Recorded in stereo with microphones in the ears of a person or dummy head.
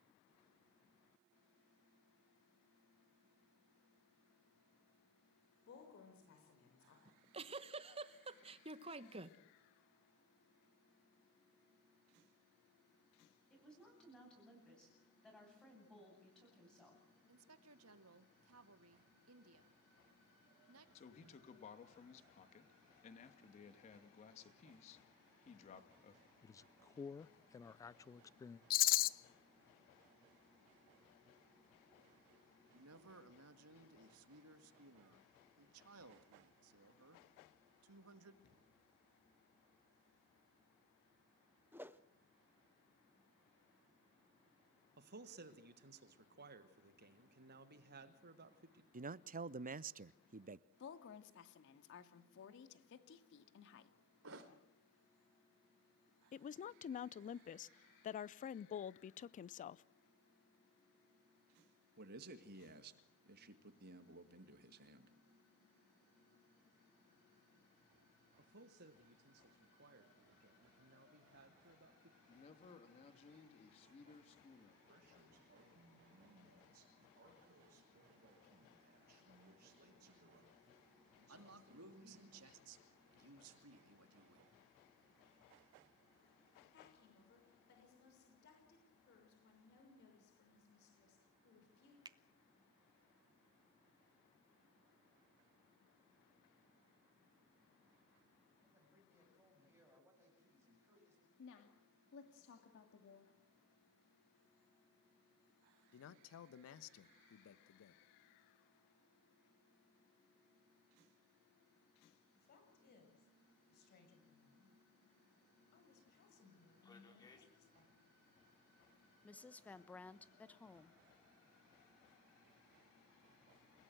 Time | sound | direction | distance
5.7 | a woman speaking | 60° left (ahead or behind) | 4.5 m
7.0 | a giggle | 30° right (ahead or behind) | 1.0 m
13.5 | a woman speaking | 5° left (ahead or behind) | 10 m
17.3 | a woman speaking | 85° right | 1.4 m
20.9 | a man speaking | 40° left (ahead or behind) | 2.5 m
26.4 | a man speaking | 20° left (ahead or behind) | 0.5 m
28.7 | a rattle | 45° left (ahead or behind) | 0.7 m
32.7 | a man speaking | 80° right | 1.8 m
38.4 | a cupboard door | 65° left (ahead or behind) | 9.5 m
41.7 | a whoosh | 5° right (ahead or behind) | 0.7 m
45.0 | a man speaking | 50° right (ahead or behind) | 1.5 m
48.9 | a man speaking | 40° right (ahead or behind) | 0.6 m
50.8 | a woman speaking | 65° left (ahead or behind) | 2.5 m
54.2 | a thud | 75° right (ahead or behind) | 3 m
56.3 | a woman speaking | 40° left (ahead or behind) | 0.6 m
62.0 | a man speaking | 55° right (ahead or behind) | 2 m
68.4 | a man speaking | 55° right (ahead or behind) | 1.6 m
72.3 | a man speaking | 35° left (ahead or behind) | 2.5 m
74.9 | a man speaking | 50° right (ahead or behind) | 6.5 m
81.3 | a man speaking | 85° right | 3 m
86.7 | a woman speaking | 65° left (ahead or behind) | 6 m
92.0 | a finger snap | 20° right (ahead or behind) | 0.8 m
98.6 | a man speaking | 10° right (ahead or behind) | 7.5 m
101.4 | a woman speaking | 70° left (ahead or behind) | 2.5 m
105.9 | a man speaking | 75° left (ahead or behind) | 1.1 m
112.3 | a woman speaking | 55° left (ahead or behind) | 6.5 m
116.8 | a man speaking | 20° left (ahead or behind) | 4.5 m
119.2 | a woman speaking | 5° left (ahead or behind) | 1.0 m